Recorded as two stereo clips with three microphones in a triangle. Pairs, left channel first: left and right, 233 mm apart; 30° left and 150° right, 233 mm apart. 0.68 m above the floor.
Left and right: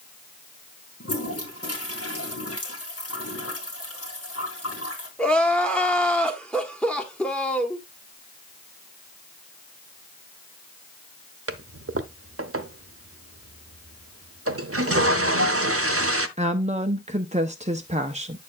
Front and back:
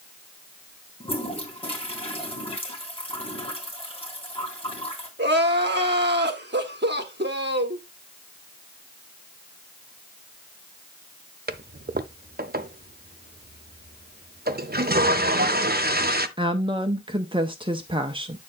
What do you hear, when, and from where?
1.0 s a toilet flushing: 95° left, 2.5 m
5.2 s crying: 175° left, 1.1 m
11.5 s a toilet flushing: 100° right, 0.7 m
16.4 s a woman speaking: 105° right, 0.6 m